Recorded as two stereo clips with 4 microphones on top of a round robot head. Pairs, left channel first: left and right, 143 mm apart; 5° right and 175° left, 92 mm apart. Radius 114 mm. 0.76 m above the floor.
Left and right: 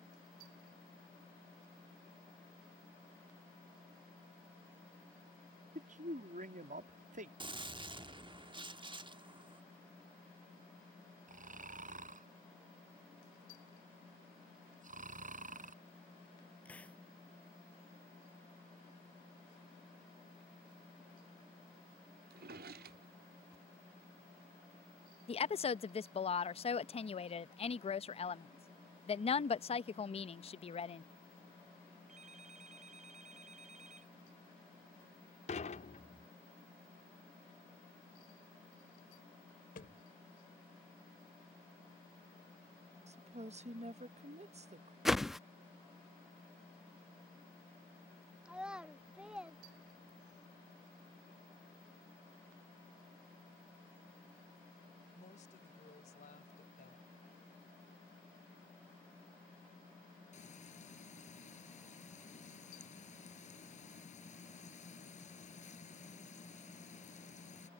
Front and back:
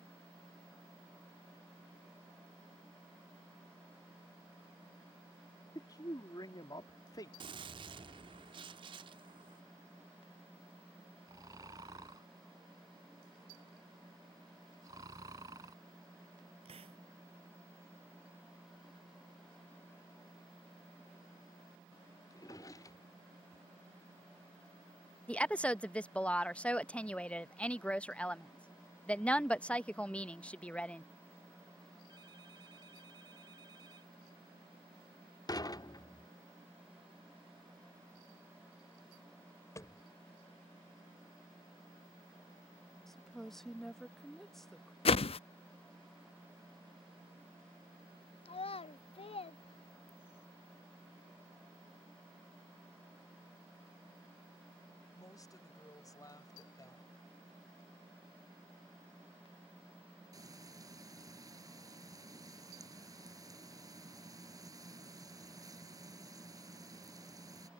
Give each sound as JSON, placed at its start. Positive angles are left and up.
{"t": 5.8, "sound": "a man speaking", "azimuth_deg": -55}
{"t": 7.4, "sound": "a gunshot", "azimuth_deg": -145}
{"t": 11.3, "sound": "snoring", "azimuth_deg": -120}
{"t": 16.6, "sound": "a hiss", "azimuth_deg": 170}
{"t": 22.3, "sound": "a drawer", "azimuth_deg": -65}
{"t": 25.3, "sound": "a woman speaking", "azimuth_deg": 70}
{"t": 32.1, "sound": "a phone ringing", "azimuth_deg": -125}
{"t": 35.5, "sound": "dishes clattering", "azimuth_deg": 45}
{"t": 39.8, "sound": "a thud", "azimuth_deg": 55}
{"t": 43.1, "sound": "a woman speaking", "azimuth_deg": -90}
{"t": 45.0, "sound": "a whoosh", "azimuth_deg": 0}
{"t": 48.5, "sound": "a child speaking", "azimuth_deg": -5}
{"t": 55.1, "sound": "a woman speaking", "azimuth_deg": 45}
{"t": 60.3, "sound": "frying", "azimuth_deg": 125}